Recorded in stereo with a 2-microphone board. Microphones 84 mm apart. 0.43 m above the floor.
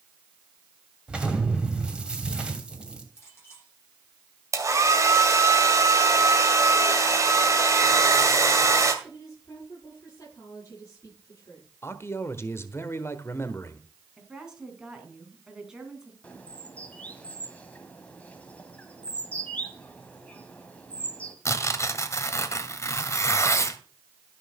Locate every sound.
1.1 s an explosion: 10° right (ahead or behind), 3 m
3.1 s a clink: 30° left (ahead or behind), 9.5 m
4.5 s a hair dryer: 40° right (ahead or behind), 2.0 m
9.0 s a woman speaking: 35° left (ahead or behind), 10 m
11.8 s a man speaking: 30° left (ahead or behind), 1.1 m
14.2 s a woman speaking: 10° right (ahead or behind), 3.5 m
16.2 s a bird: 15° left (ahead or behind), 1.9 m
21.4 s tearing paper: 35° left (ahead or behind), 1.2 m